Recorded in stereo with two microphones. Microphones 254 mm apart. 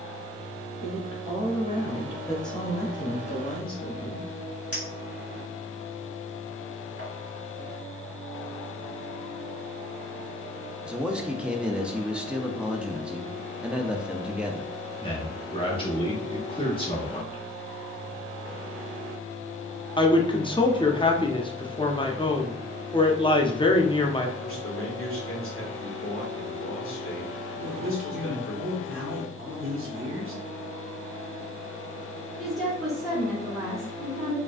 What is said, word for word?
He looked all around, but saw nothing of the wise woman. Zawoyski came in as he was still apologizing, and I left them together. And gradually it cleared somewhat. I would consult your happiness before my own, for it lies very near my heart. The reindeer skins have to be bought in raw state. Well, this was been for Old Valley all these years? His death was sudden at the last. We found it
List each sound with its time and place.
0.8 s a woman speaking: 35° right (ahead or behind), 1.6 m; by 4.2 s 45° left (ahead or behind), 1.7 m
4.7 s a clink: 60° right (ahead or behind), 1.4 m
10.8 s a man speaking: 5° right (ahead or behind), 0.6 m
15.0 s a man speaking: 20° left (ahead or behind), 1.1 m
20.0 s a woman speaking: 20° left (ahead or behind), 0.6 m
24.4 s a man speaking: 55° left (ahead or behind), 1.9 m
27.6 s a man speaking: 50° right (ahead or behind), 1.2 m
32.4 s a woman speaking: 15° left (ahead or behind), 1.7 m